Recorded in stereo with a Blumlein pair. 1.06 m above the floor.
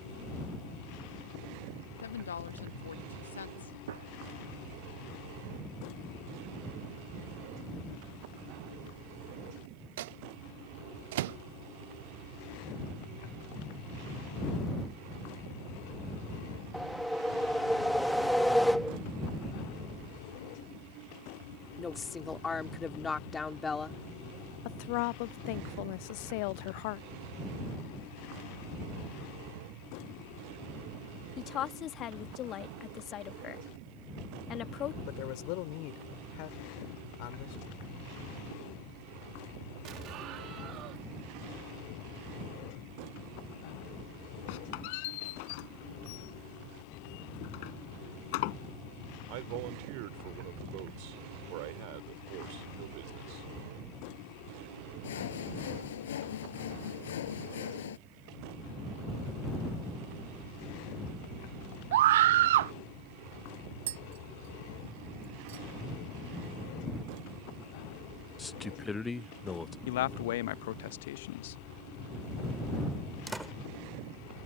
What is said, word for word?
Seven dollars and forty-two cents. No single arm could have knocked down Bella. A throb of thankfulness assailed her heart. He tossed his head with delight at the sight of her, and approached. But there was little need of heaven on this. I volunteered for one of the boats, where I had, of course, no business. Stupidity, no. He laughed away my protestations.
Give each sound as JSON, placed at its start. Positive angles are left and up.
{"t": 2.0, "sound": "a woman speaking", "azimuth_deg": 70}
{"t": 3.9, "sound": "a gunshot", "azimuth_deg": -60}
{"t": 10.0, "sound": "a microwave", "azimuth_deg": -55}
{"t": 16.7, "sound": "a whoosh", "azimuth_deg": 0}
{"t": 21.8, "sound": "a woman speaking", "azimuth_deg": 15}
{"t": 24.6, "sound": "a woman speaking", "azimuth_deg": 45}
{"t": 31.4, "sound": "a woman speaking", "azimuth_deg": 30}
{"t": 35.1, "sound": "a man speaking", "azimuth_deg": 45}
{"t": 39.9, "sound": "an explosion", "azimuth_deg": -35}
{"t": 44.5, "sound": "a squeak", "azimuth_deg": 50}
{"t": 49.3, "sound": "a man speaking", "azimuth_deg": -45}
{"t": 55.0, "sound": "sawing", "azimuth_deg": 60}
{"t": 61.9, "sound": "a scream", "azimuth_deg": -55}
{"t": 63.9, "sound": "tapping", "azimuth_deg": -55}
{"t": 68.4, "sound": "a man speaking", "azimuth_deg": 10}
{"t": 69.9, "sound": "a man speaking", "azimuth_deg": 55}
{"t": 73.3, "sound": "a door slam", "azimuth_deg": -10}